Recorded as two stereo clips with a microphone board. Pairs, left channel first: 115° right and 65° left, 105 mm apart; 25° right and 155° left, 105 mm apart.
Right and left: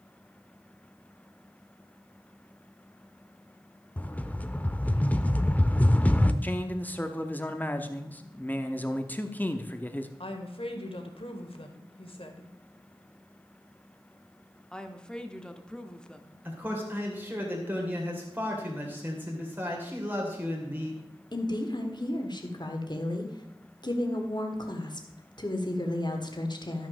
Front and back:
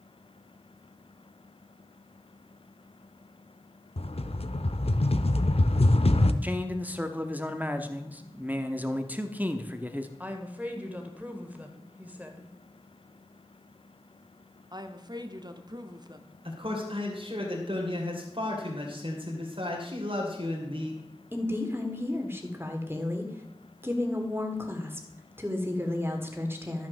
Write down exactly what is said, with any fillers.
Chained in the circle of his own imaginings, man is only too keen to forget his... I am afraid you don't approve of them, he said. I am afraid you don't approve of them. Of course, I am sure that Donya has far too much sense, and besides, she loves you and me. Indeed, I'm here, she cried gaily, giving a warm clasp to his eagerly outstretched hand.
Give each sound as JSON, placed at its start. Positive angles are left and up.
{"t": 4.0, "sound": "a rattle", "azimuth_deg": -35, "distance_m": 0.6}
{"t": 6.4, "sound": "a man speaking", "azimuth_deg": -155, "distance_m": 0.8}
{"t": 10.2, "sound": "a woman speaking", "azimuth_deg": -130, "distance_m": 1.7}
{"t": 14.7, "sound": "a woman speaking", "azimuth_deg": 170, "distance_m": 1.0}
{"t": 16.4, "sound": "a man speaking", "azimuth_deg": 140, "distance_m": 2.5}
{"t": 21.3, "sound": "a woman speaking", "azimuth_deg": -140, "distance_m": 1.5}